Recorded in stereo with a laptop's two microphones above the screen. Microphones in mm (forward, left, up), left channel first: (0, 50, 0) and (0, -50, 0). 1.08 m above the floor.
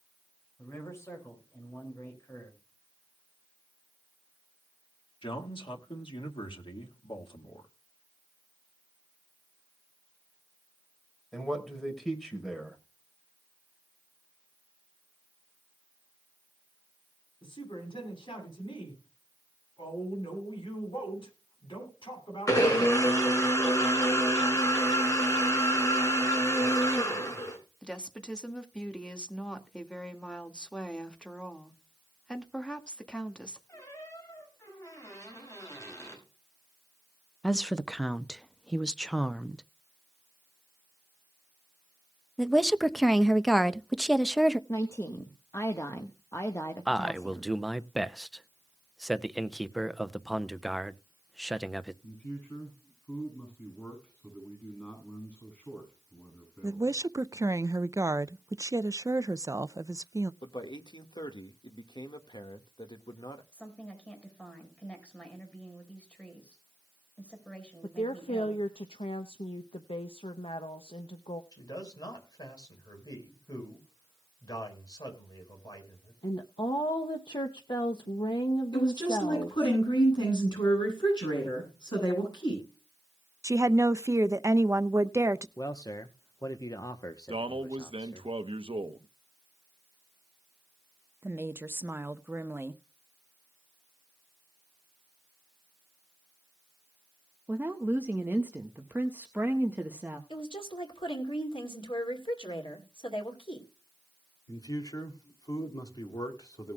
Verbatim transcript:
The river circled in one great curve. Johns Hopkins University, Baltimore. And what do they teach you there? The superintendent shouted to me, "Oh, no, you won't. Don't talk about it." The despotism of beauty is not a very mild sway after all, and perhaps the Countess. As for the Count, he was charmed. The wish of procuring her regard, which she had assured her nineteen, iodine, iodide of I will do my best, said the innkeeper of the Pont du Gard, shutting up his... In future, food must be worked so that we do not run so short. The wish of procuring her regard, which she had assured herself of his feeling. But by eighteen thirty, it became apparent that it would not... Something I can't define connects my inner being with these trees. In separation with their failure to transmute the baser metals into gold. She does not fasten her bee, who, dying suddenly of a bite in it. And all the church bells rang of themselves. It was just like putting green things into a refrigerator, so they will keep. She had no fear that anyone would dare to... Well, sir, what have you to offer? Donald was then twelve years old. The Major smiled grimly. Without losing an instant, the prince sprang into the saddle. It was just like putting green things into a refrigerator, so they will keep. In future, food must be worked so that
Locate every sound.
0.6 s a man speaking: 30° left (ahead or behind), 6.5 m
5.2 s a man speaking: 55° left (ahead or behind), 1.9 m
11.3 s a man speaking: 5° left (ahead or behind), 4.5 m
17.4 s a woman speaking: 55° left (ahead or behind), 10 m
22.5 s a blender: 30° left (ahead or behind), 5 m
27.8 s a woman speaking: 10° left (ahead or behind), 2.0 m
33.7 s a squeak: 30° left (ahead or behind), 6 m
37.4 s a woman speaking: 5° left (ahead or behind), 0.6 m
42.4 s a woman speaking: 5° left (ahead or behind), 0.9 m
44.7 s a woman speaking: 30° left (ahead or behind), 1.4 m
46.9 s a man speaking: centre (ahead or behind), 0.5 m
52.0 s a man speaking: 15° left (ahead or behind), 8 m
56.6 s a woman speaking: 35° right (ahead or behind), 0.5 m
60.4 s a man speaking: 50° left (ahead or behind), 1.7 m
63.5 s a woman speaking: 10° left (ahead or behind), 5.5 m
67.8 s a woman speaking: 70° left (ahead or behind), 0.9 m
71.5 s a man speaking: 40° left (ahead or behind), 5 m
76.2 s a woman speaking: 50° left (ahead or behind), 0.9 m
78.7 s a woman speaking: 50° left (ahead or behind), 9 m
83.4 s a woman speaking: 30° right (ahead or behind), 0.5 m
85.6 s a man speaking: 35° left (ahead or behind), 0.9 m
87.3 s a man speaking: 65° right (ahead or behind), 0.9 m
91.2 s a woman speaking: 25° right (ahead or behind), 0.7 m
97.5 s a woman speaking: 20° right (ahead or behind), 1.5 m
100.3 s a woman speaking: 60° left (ahead or behind), 2.5 m
104.5 s a man speaking: 40° left (ahead or behind), 3 m